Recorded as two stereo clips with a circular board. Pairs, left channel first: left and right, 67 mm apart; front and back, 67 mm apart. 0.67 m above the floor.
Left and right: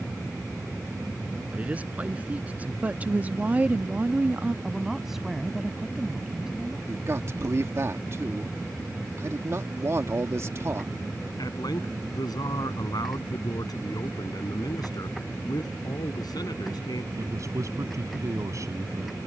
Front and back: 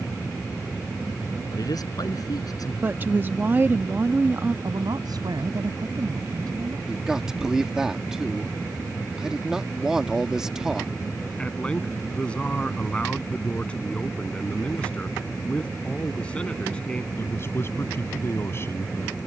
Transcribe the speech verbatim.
It is spicy. But to his wide and wandering eye, I will not swear that it has been. You've got to believe that, too. I did not want all this talk. At length, the Tsar allowed the door to be opened, and the minister, with all the senators, came. It was whispered to Hideyoshi that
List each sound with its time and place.
1.5 s a man speaking: 20° right
2.8 s a woman speaking: 140° right
4.6 s a woman speaking: 175° right
6.9 s a man speaking: 100° right
11.4 s a man speaking: 75° left
17.1 s a man speaking: 50° right